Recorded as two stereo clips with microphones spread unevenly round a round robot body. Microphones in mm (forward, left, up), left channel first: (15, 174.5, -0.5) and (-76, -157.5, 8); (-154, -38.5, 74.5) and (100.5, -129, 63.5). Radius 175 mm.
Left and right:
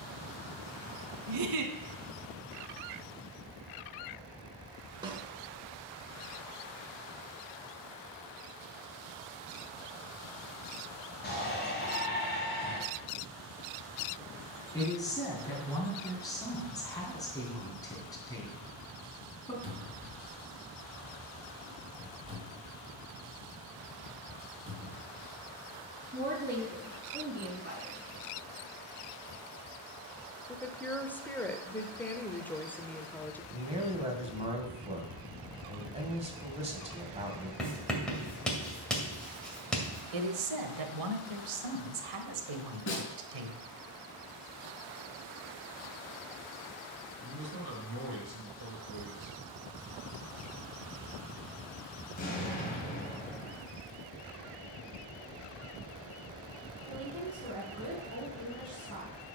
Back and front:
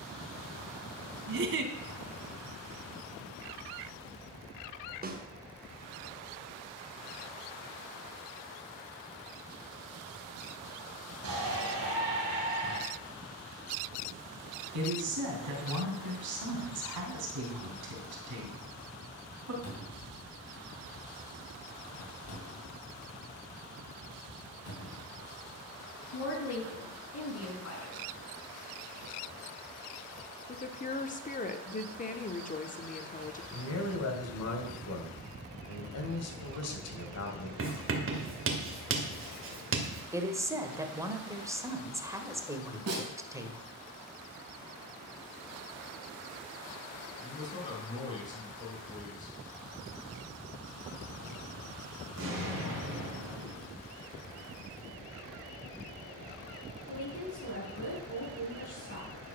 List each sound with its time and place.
1.3 s a giggle: 65° right, 1.4 m
5.0 s a snare drum: 35° right, 1.3 m
11.2 s a shout: 15° left, 3.5 m
14.7 s a woman speaking: 5° right, 3 m
19.6 s a cupboard door: straight behind, 3 m
26.1 s a woman speaking: 170° right, 5 m
30.5 s a woman speaking: 150° left, 0.8 m
33.5 s a man speaking: 175° right, 2 m
37.6 s writing: 10° right, 2 m
40.1 s a woman speaking: 95° right, 1.4 m
42.9 s a snare drum: 20° left, 3.5 m
47.2 s a man speaking: 135° right, 4.5 m
52.2 s an explosion: 10° left, 3 m
56.9 s a woman speaking: 160° right, 4.5 m